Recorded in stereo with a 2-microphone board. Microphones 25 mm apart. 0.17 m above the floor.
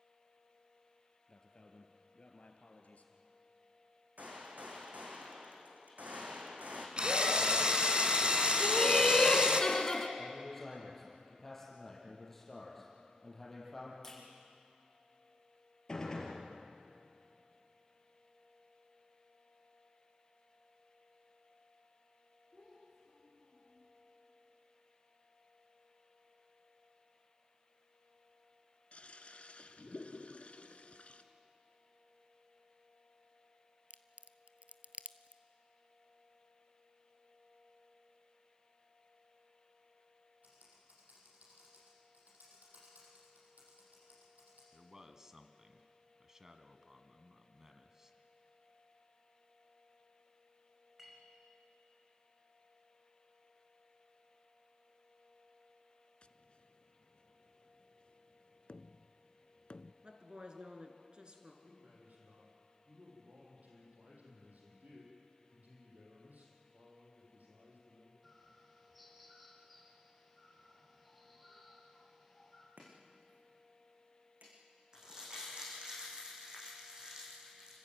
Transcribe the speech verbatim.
Doctor Feldman, you have my apologies. Having designed it to pass the night under the stars, and having found... was something, a shadow upon them, a menace. Let the boys know that just for... That is not. You will voluntarily fight them as you did. Continue their honest, following the desires of them.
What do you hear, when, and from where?
1.3 s a man speaking: 30° left (ahead or behind), 3.5 m; by 3.1 s 65° left (ahead or behind), 3.5 m
4.2 s a gunshot: 70° right (ahead or behind), 3.5 m
7.0 s a drill: 40° right (ahead or behind), 2 m
8.6 s laughter: 25° left (ahead or behind), 1.7 m
10.2 s a man speaking: 5° left (ahead or behind), 5.5 m
14.0 s a clap: 5° left (ahead or behind), 6.5 m
15.9 s a gunshot: 20° left (ahead or behind), 4 m
22.5 s a child speaking: 30° right (ahead or behind), 8.5 m
28.9 s a toilet flushing: 55° left (ahead or behind), 1.4 m
33.9 s a crack: 60° right (ahead or behind), 0.7 m
40.4 s typing on a keyboard: 65° right (ahead or behind), 7 m
44.7 s a man speaking: 20° right (ahead or behind), 1.1 m
51.0 s a clink: 5° right (ahead or behind), 5.5 m
56.2 s tapping: 40° left (ahead or behind), 0.5 m
60.0 s a woman speaking: 35° right (ahead or behind), 2.5 m
61.6 s a man speaking: 75° right (ahead or behind), 6.5 m
68.2 s a bird: 5° right (ahead or behind), 5.5 m
72.8 s chopping: 75° right (ahead or behind), 6 m
74.9 s crumpling: 30° right (ahead or behind), 7.5 m